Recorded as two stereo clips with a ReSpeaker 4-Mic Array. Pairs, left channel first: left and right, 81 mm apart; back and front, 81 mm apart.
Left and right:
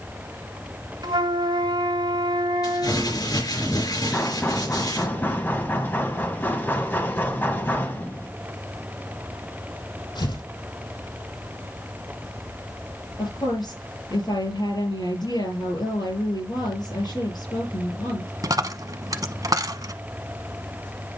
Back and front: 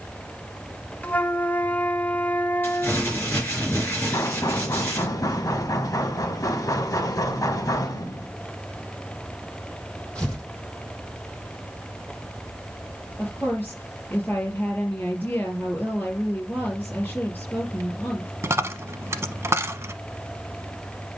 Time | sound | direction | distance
1.0 | a flute | 110° right | 0.6 m
2.6 | crumpling | 115° left | 4.5 m
4.1 | knocking | 150° left | 1.5 m
10.2 | tearing paper | 105° left | 4 m
13.2 | a woman speaking | 115° left | 6 m
18.4 | a dropped coin | 55° right | 0.6 m